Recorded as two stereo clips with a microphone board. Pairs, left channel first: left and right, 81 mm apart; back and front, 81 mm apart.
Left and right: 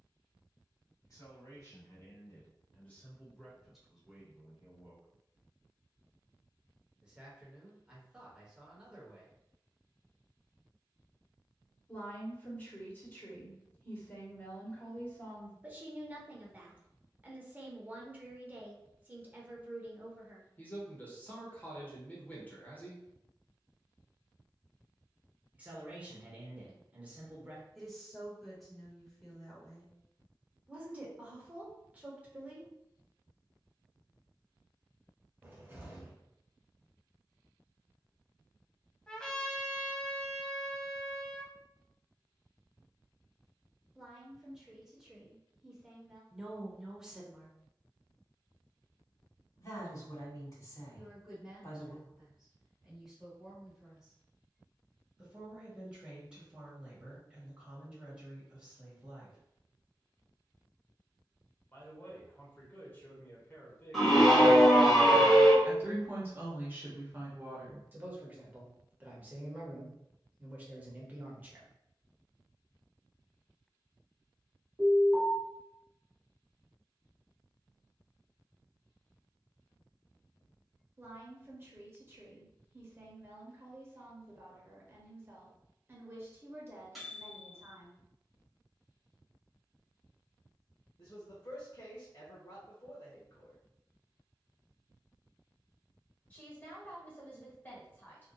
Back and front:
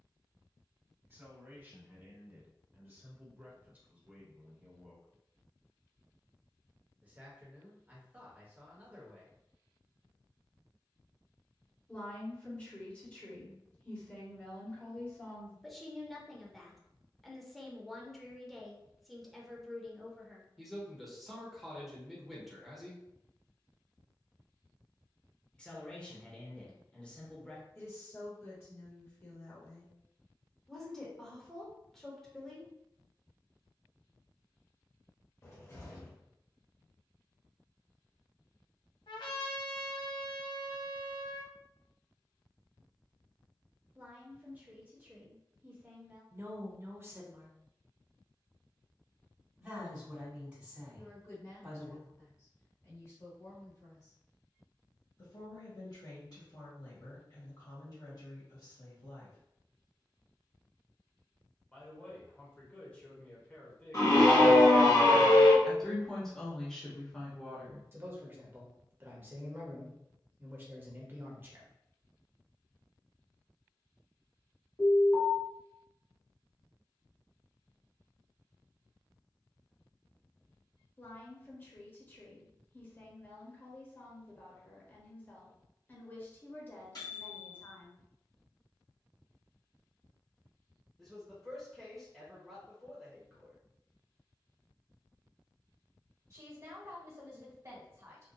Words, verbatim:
Acceleration had ended, and a simple breakfast was waiting when he awoke. This afternoon, I thought I saw another way. Flying from tree to tree, he sang melancholy songs. But she knew nothing of that, and the same one dreary day seemed ever brooding over her. He's opened a summer cottage in midwinter, has he? Acceleration had ended, and a simple breath... It is so good to know you feel that way. Wasn't it awful? Choked Billy. Flying from tree to tree, he sang mel- No, no, said Martin. That is what I mean to say. You're a good man, Mister Halifax, and you spoke warmly for us. The former had been trained to farm labor and the common drudgery of slave life. By the way, Humphrey Good showed me a pair of big... At three points only should we find water. Suppose, for example, that I'm sitting in my room, in which there is an empty armchair. Flying from tree to tree, he sang melancholy songs about her and himself, and wished he were dead many a time. This was the first case ever brought before the Hague Court. She is now about Miss Elizabeth Bennet's height.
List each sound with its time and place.
1.0 s a man speaking: 55° left, 1.9 m; by 5.1 s 80° right, 1.3 m
7.0 s a man speaking: 30° right, 1.1 m
11.9 s a woman speaking: 125° left, 1.6 m
15.6 s a woman speaking: 95° right, 0.8 m
20.6 s a man speaking: 90° left, 1.0 m
25.5 s a man speaking: 125° right, 0.8 m
27.8 s a woman speaking: straight behind, 1.2 m
30.7 s a woman speaking: 110° right, 1.0 m
35.4 s a cupboard door: 140° right, 1.1 m
39.1 s a trumpet: 170° left, 0.7 m
44.0 s a woman speaking: 20° right, 1.2 m
46.3 s a woman speaking: 15° right, 0.8 m
49.6 s a woman speaking: 70° left, 1.7 m
50.9 s a woman speaking: 170° right, 1.4 m
55.2 s a woman speaking: 165° right, 1.6 m
61.7 s a man speaking: 125° left, 1.2 m
63.9 s a scream: 175° left, 1.6 m
65.7 s a woman speaking: 105° right, 1.1 m
67.9 s a man speaking: 40° right, 1.0 m
74.8 s an alarm: 150° right, 2.0 m
81.0 s a woman speaking: 130° right, 1.1 m
87.0 s a microwave: 175° right, 1.6 m
91.0 s a man speaking: 85° left, 0.9 m
96.3 s a woman speaking: 30° left, 1.5 m